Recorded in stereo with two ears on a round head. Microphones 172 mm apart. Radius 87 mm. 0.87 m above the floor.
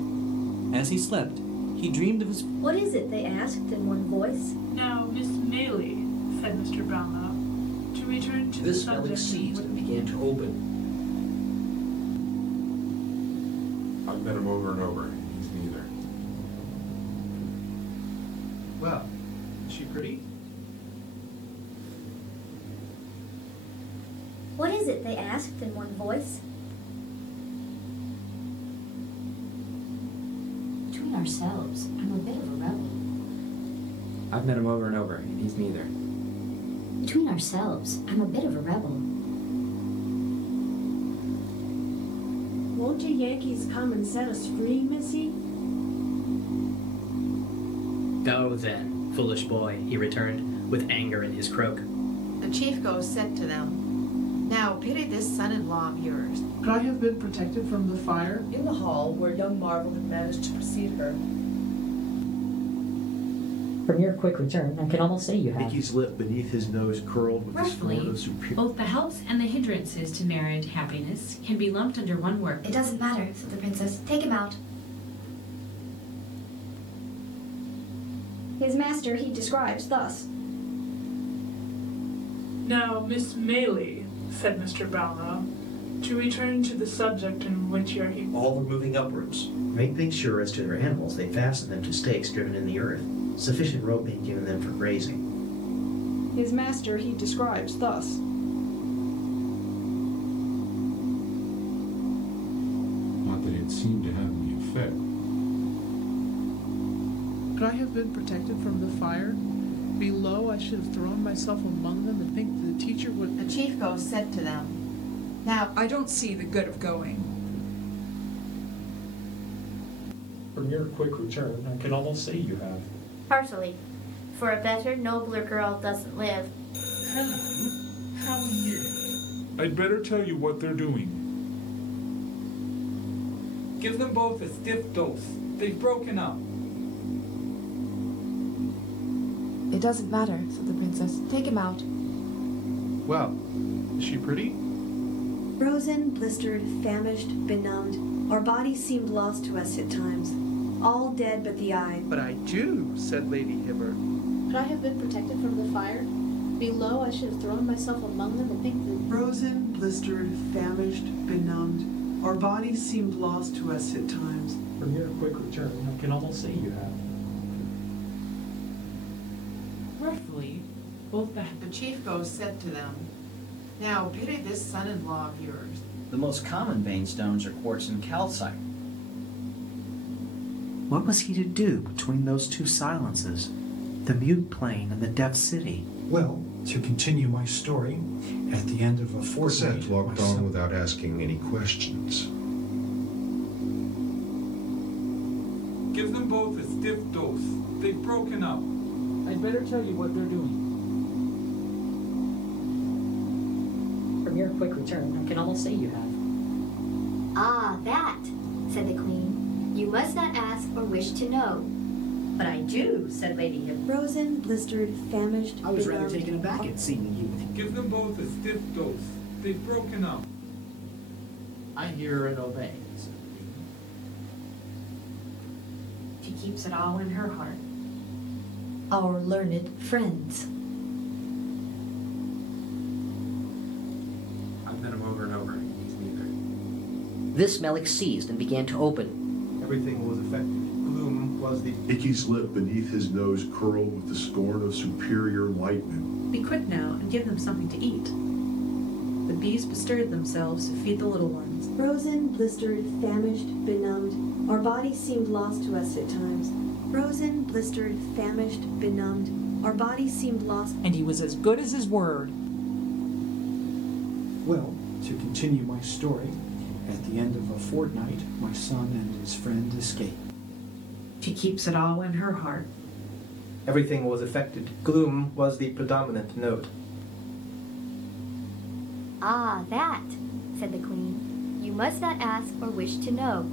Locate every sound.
0.7 s a man speaking: 30° right (ahead or behind), 0.6 m
2.6 s a woman speaking: 60° left (ahead or behind), 2 m
4.7 s a woman speaking: 70° left (ahead or behind), 2.5 m
8.6 s a man speaking: 30° right (ahead or behind), 2.5 m
14.1 s a man speaking: 35° right (ahead or behind), 2.5 m
18.8 s a man speaking: 75° left (ahead or behind), 1.3 m
24.6 s a woman speaking: 10° left (ahead or behind), 1.5 m
30.9 s a woman speaking: 35° right (ahead or behind), 3 m
34.3 s a man speaking: 35° right (ahead or behind), 0.6 m
37.0 s a woman speaking: 55° left (ahead or behind), 1.7 m
42.8 s a woman speaking: 25° left (ahead or behind), 1.2 m
48.2 s a man speaking: 55° left (ahead or behind), 0.9 m
52.4 s a woman speaking: 70° right (ahead or behind), 1.1 m
56.6 s a woman speaking: 15° right (ahead or behind), 2.5 m
58.5 s a woman speaking: 35° left (ahead or behind), 1.8 m
63.9 s a man speaking: 15° left (ahead or behind), 0.6 m
65.6 s a man speaking: 55° left (ahead or behind), 0.7 m
67.5 s a woman speaking: 70° left (ahead or behind), 1.9 m
72.6 s a woman speaking: 45° right (ahead or behind), 2.5 m
78.6 s a woman speaking: 30° right (ahead or behind), 1.3 m
82.7 s a woman speaking: 25° right (ahead or behind), 2.5 m
88.3 s a man speaking: 45° left (ahead or behind), 1.8 m
89.7 s a man speaking: 75° left (ahead or behind), 1.6 m
96.4 s a woman speaking: 30° left (ahead or behind), 0.8 m
103.2 s a man speaking: 35° left (ahead or behind), 2.5 m
107.6 s a woman speaking: 55° left (ahead or behind), 0.5 m
113.4 s a woman speaking: 15° left (ahead or behind), 1.5 m
115.8 s a woman speaking: 55° right (ahead or behind), 1.0 m
120.6 s a man speaking: 30° left (ahead or behind), 1.8 m
123.3 s a woman speaking: 10° right (ahead or behind), 1.3 m
126.7 s a man speaking: 45° left (ahead or behind), 1.1 m
129.6 s a man speaking: 45° left (ahead or behind), 0.7 m
133.8 s a man speaking: 40° left (ahead or behind), 1.9 m
139.7 s a woman speaking: 20° left (ahead or behind), 0.6 m
143.1 s a man speaking: 10° right (ahead or behind), 0.8 m
145.6 s a woman speaking: 40° left (ahead or behind), 1.2 m
152.1 s a woman speaking: 50° right (ahead or behind), 0.6 m
154.5 s a woman speaking: 25° left (ahead or behind), 1.2 m
159.1 s a woman speaking: 70° right (ahead or behind), 2 m
164.8 s a man speaking: 70° right (ahead or behind), 1.9 m
170.0 s a woman speaking: 40° left (ahead or behind), 1.0 m
171.6 s a woman speaking: 35° right (ahead or behind), 2.5 m
176.1 s a man speaking: 10° right (ahead or behind), 1.0 m
180.9 s a man speaking: 5° left (ahead or behind), 0.8 m
186.1 s a man speaking: 45° right (ahead or behind), 2.5 m
189.4 s a man speaking: 60° right (ahead or behind), 0.9 m
195.9 s a man speaking: 80° left, 2 m
199.3 s a man speaking: 20° left (ahead or behind), 0.6 m
204.2 s a man speaking: 50° left (ahead or behind), 1.5 m
207.3 s a woman speaking: 65° right (ahead or behind), 2.5 m
212.4 s a woman speaking: 70° left (ahead or behind), 2.5 m
213.9 s a woman speaking: 30° right (ahead or behind), 0.7 m
215.6 s a man speaking: 65° right (ahead or behind), 2.5 m
217.6 s a man speaking: 50° left (ahead or behind), 2 m
221.8 s a man speaking: 10° right (ahead or behind), 2 m
226.2 s a woman speaking: 20° right (ahead or behind), 2.5 m
228.9 s a woman speaking: 35° right (ahead or behind), 1.5 m
234.7 s a man speaking: 65° right (ahead or behind), 2.5 m
237.3 s a man speaking: 5° right (ahead or behind), 0.7 m
239.6 s a man speaking: 5° right (ahead or behind), 1.4 m
241.9 s a man speaking: 55° right (ahead or behind), 1.9 m
246.3 s a woman speaking: 55° left (ahead or behind), 1.2 m
251.8 s a woman speaking: 15° left (ahead or behind), 1.3 m
256.9 s a woman speaking: 50° right (ahead or behind), 0.9 m
260.8 s a woman speaking: 25° left (ahead or behind), 0.5 m
264.4 s a man speaking: 35° right (ahead or behind), 0.6 m
271.2 s a woman speaking: 60° left (ahead or behind), 1.4 m
273.7 s a man speaking: 10° left (ahead or behind), 1.5 m
279.2 s a woman speaking: 10° right (ahead or behind), 0.7 m